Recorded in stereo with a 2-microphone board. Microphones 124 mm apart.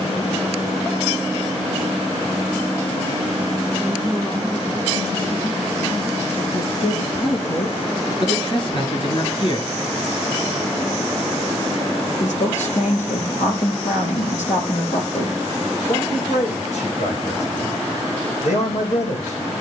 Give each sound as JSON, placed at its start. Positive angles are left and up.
{"t": 3.8, "sound": "a woman speaking", "side_deg": 15, "distance_m": 1.7}
{"t": 6.5, "sound": "a woman speaking", "side_deg": 55, "distance_m": 2.5}
{"t": 8.2, "sound": "a man speaking", "side_deg": 45, "distance_m": 3.0}
{"t": 12.2, "sound": "a woman speaking", "side_deg": 75, "distance_m": 5.0}
{"t": 15.9, "sound": "a man speaking", "side_deg": 75, "distance_m": 6.5}